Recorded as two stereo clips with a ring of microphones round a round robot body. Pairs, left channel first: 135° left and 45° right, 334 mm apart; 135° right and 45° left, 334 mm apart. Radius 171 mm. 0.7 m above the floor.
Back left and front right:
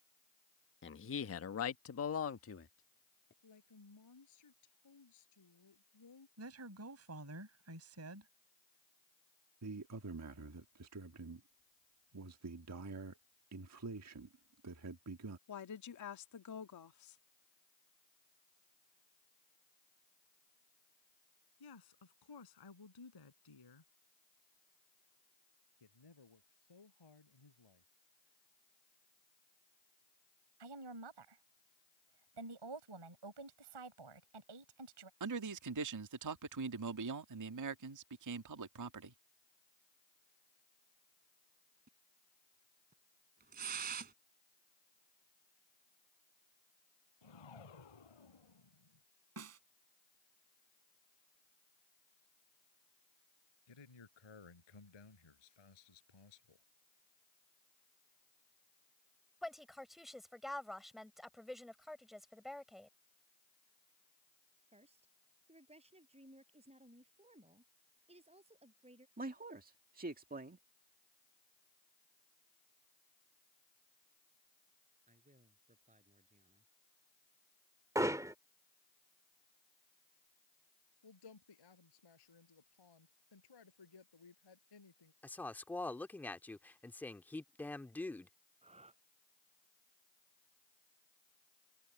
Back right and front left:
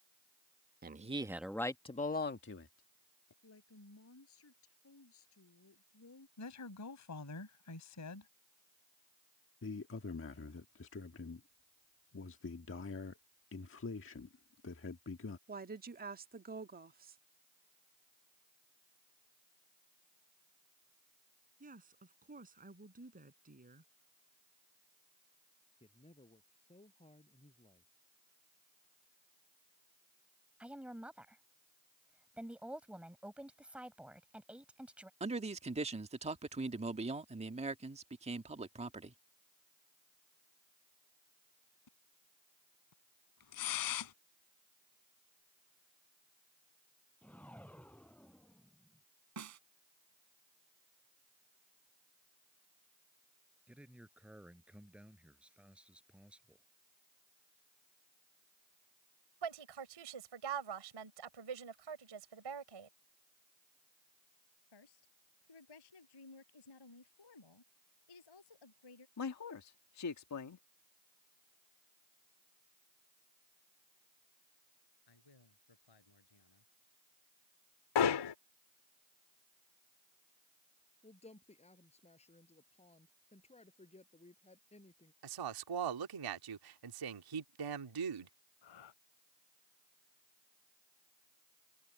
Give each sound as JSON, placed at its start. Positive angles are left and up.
{"t": 0.8, "sound": "a man speaking", "azimuth_deg": 95}
{"t": 3.4, "sound": "a woman speaking", "azimuth_deg": 175}
{"t": 6.4, "sound": "a woman speaking", "azimuth_deg": -95}
{"t": 9.6, "sound": "a man speaking", "azimuth_deg": -85}
{"t": 15.5, "sound": "a woman speaking", "azimuth_deg": 105}
{"t": 21.6, "sound": "a woman speaking", "azimuth_deg": 110}
{"t": 25.8, "sound": "a man speaking", "azimuth_deg": 150}
{"t": 30.6, "sound": "a woman speaking", "azimuth_deg": -40}
{"t": 35.2, "sound": "a man speaking", "azimuth_deg": -25}
{"t": 41.9, "sound": "a splash", "azimuth_deg": -105}
{"t": 47.2, "sound": "a whoosh", "azimuth_deg": 140}
{"t": 49.4, "sound": "a snare drum", "azimuth_deg": 5}
{"t": 53.7, "sound": "a man speaking", "azimuth_deg": 130}
{"t": 59.4, "sound": "a woman speaking", "azimuth_deg": 45}
{"t": 64.7, "sound": "a woman speaking", "azimuth_deg": -120}
{"t": 69.2, "sound": "a man speaking", "azimuth_deg": -105}
{"t": 75.1, "sound": "a man speaking", "azimuth_deg": -115}
{"t": 78.0, "sound": "hammering", "azimuth_deg": -125}
{"t": 81.0, "sound": "a woman speaking", "azimuth_deg": 155}
{"t": 85.2, "sound": "a woman speaking", "azimuth_deg": 50}
{"t": 88.6, "sound": "breathing", "azimuth_deg": -115}